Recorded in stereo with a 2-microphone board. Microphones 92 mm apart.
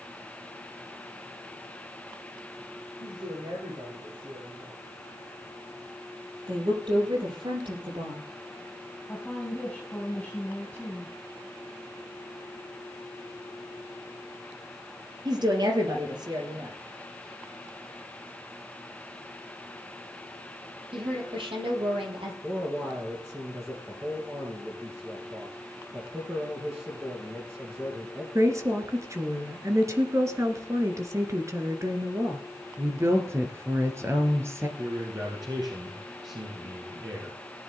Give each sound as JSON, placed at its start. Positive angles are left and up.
{"t": 3.0, "sound": "a woman speaking", "side_deg": -75, "distance_m": 8.0}
{"t": 6.5, "sound": "a woman speaking", "side_deg": -65, "distance_m": 5.0}
{"t": 9.1, "sound": "a woman speaking", "side_deg": 15, "distance_m": 4.0}
{"t": 15.2, "sound": "a woman speaking", "side_deg": -55, "distance_m": 4.0}
{"t": 20.9, "sound": "a woman speaking", "side_deg": -75, "distance_m": 5.0}
{"t": 22.4, "sound": "a man speaking", "side_deg": -30, "distance_m": 3.5}
{"t": 28.4, "sound": "a woman speaking", "side_deg": -35, "distance_m": 2.0}
{"t": 32.8, "sound": "a woman speaking", "side_deg": -30, "distance_m": 2.0}
{"t": 34.8, "sound": "a man speaking", "side_deg": -45, "distance_m": 3.5}